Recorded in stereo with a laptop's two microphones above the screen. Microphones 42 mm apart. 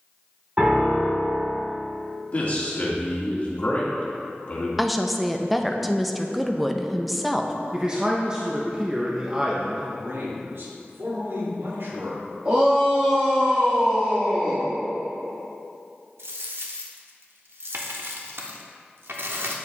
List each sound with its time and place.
0.6 s a piano: 30° right (ahead or behind), 2 m
2.3 s a man speaking: 40° left (ahead or behind), 1.9 m
4.8 s a woman speaking: centre (ahead or behind), 0.6 m
7.7 s a man speaking: 20° right (ahead or behind), 0.8 m
10.0 s a man speaking: 75° right (ahead or behind), 2.5 m
12.4 s a shout: 30° right (ahead or behind), 1.9 m
16.2 s a dropped coin: 65° right (ahead or behind), 0.8 m